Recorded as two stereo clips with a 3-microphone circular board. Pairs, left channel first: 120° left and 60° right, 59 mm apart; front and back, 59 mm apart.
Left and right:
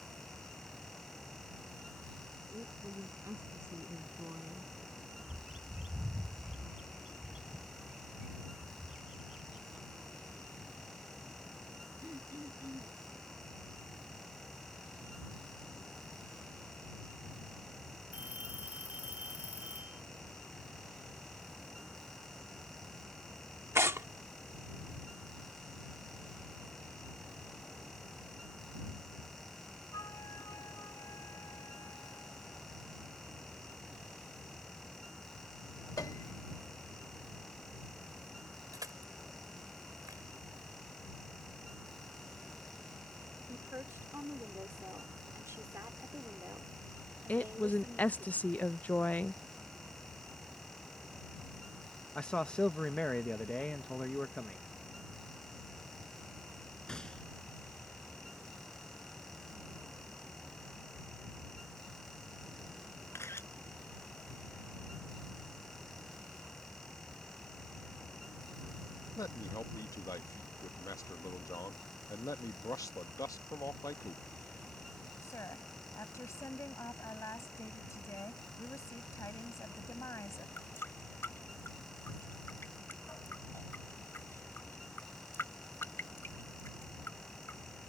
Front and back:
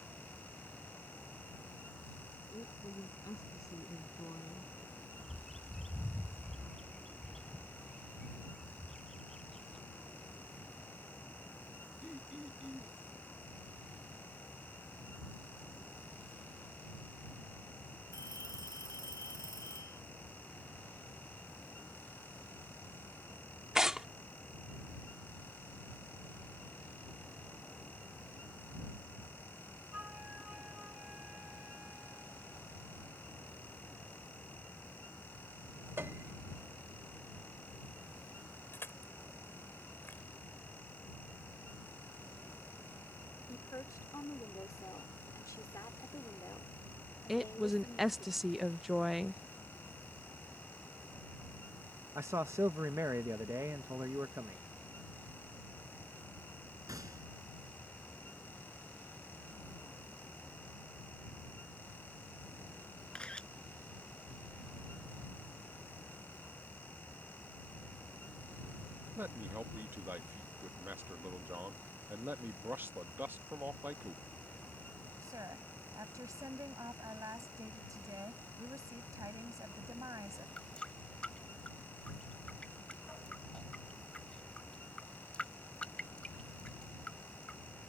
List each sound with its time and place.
2.5 s a woman speaking: 10° right
5.2 s a bird: 75° right
12.0 s throat clearing: 105° right
18.1 s a phone ringing: straight ahead
23.8 s tearing paper: 100° right
29.9 s a flute: 110° left
36.0 s a piano: 135° left
38.7 s crushing: 50° right
43.5 s a woman speaking: 20° right
47.3 s a woman speaking: 100° left
52.1 s a man speaking: 170° right
56.9 s a gunshot: 160° right
63.1 s a camera shutter: 75° left
69.2 s a man speaking: 130° left
75.2 s a woman speaking: 155° left
80.6 s a running tap: 70° left